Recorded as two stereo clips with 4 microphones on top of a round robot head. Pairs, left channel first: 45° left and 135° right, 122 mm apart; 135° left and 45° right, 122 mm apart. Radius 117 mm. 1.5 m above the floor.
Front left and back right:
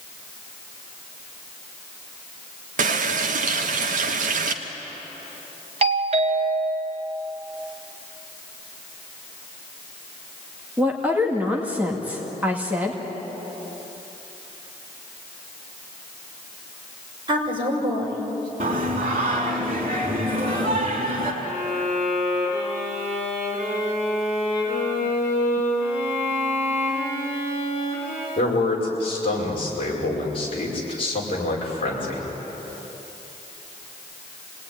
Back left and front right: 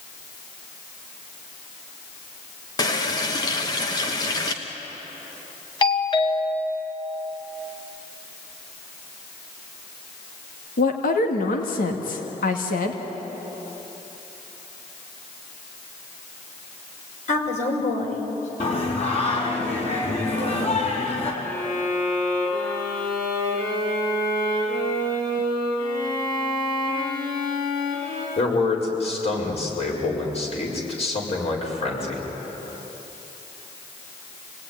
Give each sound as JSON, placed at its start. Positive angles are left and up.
{"t": 2.8, "sound": "a running tap", "azimuth_deg": -165, "distance_m": 1.1}
{"t": 5.8, "sound": "a doorbell", "azimuth_deg": -175, "distance_m": 2.5}
{"t": 10.8, "sound": "a woman speaking", "azimuth_deg": 145, "distance_m": 2.0}
{"t": 17.3, "sound": "a woman speaking", "azimuth_deg": 170, "distance_m": 6.0}
{"t": 18.6, "sound": "singing", "azimuth_deg": 180, "distance_m": 4.0}
{"t": 21.4, "sound": "a violin", "azimuth_deg": 150, "distance_m": 7.5}
{"t": 28.4, "sound": "a man speaking", "azimuth_deg": 95, "distance_m": 6.0}